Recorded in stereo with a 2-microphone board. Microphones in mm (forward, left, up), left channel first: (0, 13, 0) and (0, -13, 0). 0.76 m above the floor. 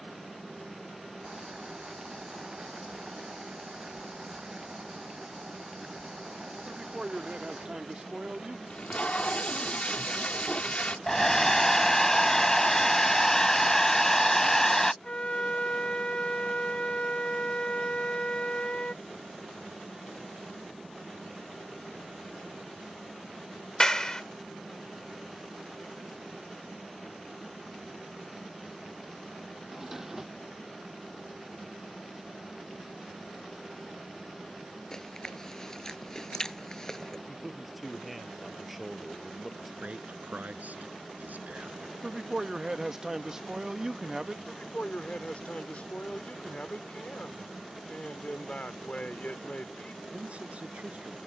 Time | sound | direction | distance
1.2 | boiling | 40° right (ahead or behind) | ?
6.7 | a man speaking | 40° right (ahead or behind) | ?
8.7 | tape being pulled | 50° left (ahead or behind) | ?
11.1 | a hair dryer | 20° left (ahead or behind) | ?
15.0 | a flute | 45° left (ahead or behind) | ?
23.8 | a clap | 25° left (ahead or behind) | ?
29.7 | a drawer | 15° right (ahead or behind) | ?
34.9 | chewing | 20° left (ahead or behind) | ?
37.3 | a man speaking | 5° right (ahead or behind) | ?
39.8 | a man speaking | 85° right | ?
42.0 | a man speaking | 25° right (ahead or behind) | ?
44.5 | a man speaking | 55° left (ahead or behind) | ?
50.1 | a man speaking | 55° right (ahead or behind) | ?